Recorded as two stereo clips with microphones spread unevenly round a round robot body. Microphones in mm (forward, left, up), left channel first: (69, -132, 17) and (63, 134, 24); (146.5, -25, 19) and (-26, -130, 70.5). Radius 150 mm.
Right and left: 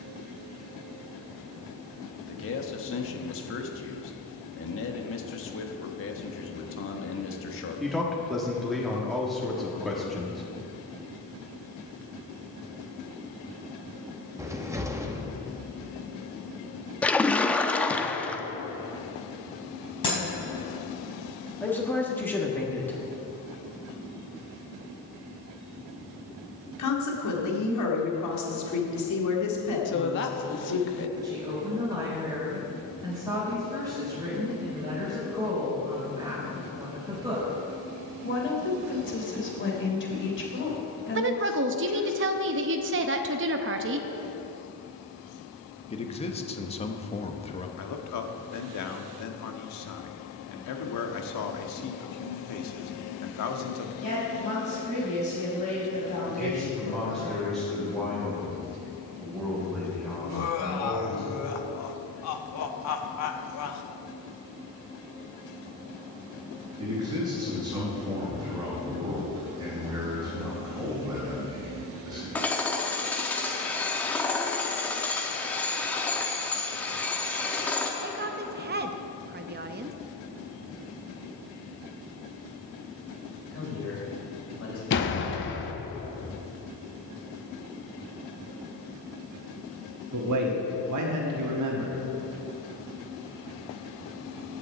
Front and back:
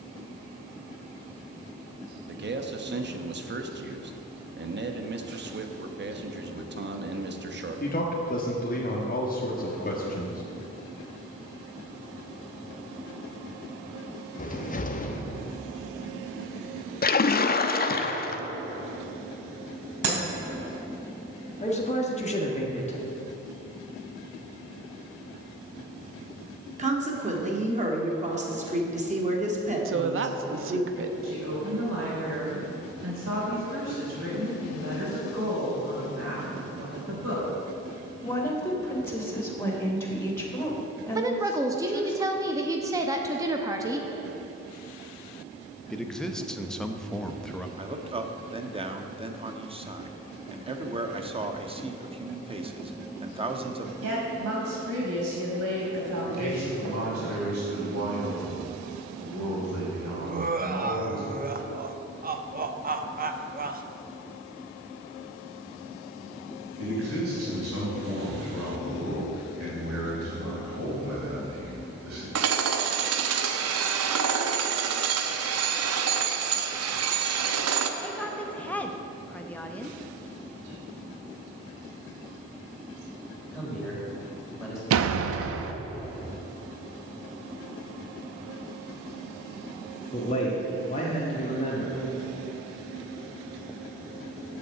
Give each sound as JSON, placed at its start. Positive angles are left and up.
{"t": 2.3, "sound": "a man speaking", "azimuth_deg": -115, "distance_m": 1.2}
{"t": 7.8, "sound": "a man speaking", "azimuth_deg": 0, "distance_m": 1.6}
{"t": 14.4, "sound": "a cupboard door", "azimuth_deg": 15, "distance_m": 1.1}
{"t": 17.0, "sound": "a splash", "azimuth_deg": -5, "distance_m": 0.8}
{"t": 20.0, "sound": "breaking glass", "azimuth_deg": -165, "distance_m": 3.5}
{"t": 21.6, "sound": "a man speaking", "azimuth_deg": -5, "distance_m": 1.6}
{"t": 26.8, "sound": "a woman speaking", "azimuth_deg": -90, "distance_m": 2.0}
{"t": 29.9, "sound": "a woman speaking", "azimuth_deg": -130, "distance_m": 1.0}
{"t": 31.2, "sound": "a woman speaking", "azimuth_deg": 170, "distance_m": 4.0}
{"t": 38.2, "sound": "a woman speaking", "azimuth_deg": -45, "distance_m": 3.0}
{"t": 41.1, "sound": "a woman speaking", "azimuth_deg": 125, "distance_m": 0.7}
{"t": 45.9, "sound": "a man speaking", "azimuth_deg": -35, "distance_m": 1.0}
{"t": 47.8, "sound": "a man speaking", "azimuth_deg": -80, "distance_m": 1.3}
{"t": 54.0, "sound": "a woman speaking", "azimuth_deg": -155, "distance_m": 4.5}
{"t": 56.3, "sound": "a man speaking", "azimuth_deg": -175, "distance_m": 4.0}
{"t": 60.2, "sound": "laughter", "azimuth_deg": -95, "distance_m": 1.1}
{"t": 66.8, "sound": "a man speaking", "azimuth_deg": 170, "distance_m": 4.0}
{"t": 72.3, "sound": "hammering", "azimuth_deg": -175, "distance_m": 0.6}
{"t": 78.0, "sound": "a woman speaking", "azimuth_deg": 85, "distance_m": 0.7}
{"t": 83.5, "sound": "a man speaking", "azimuth_deg": -55, "distance_m": 4.0}
{"t": 84.9, "sound": "a door slam", "azimuth_deg": -140, "distance_m": 0.6}
{"t": 90.1, "sound": "a man speaking", "azimuth_deg": 90, "distance_m": 1.4}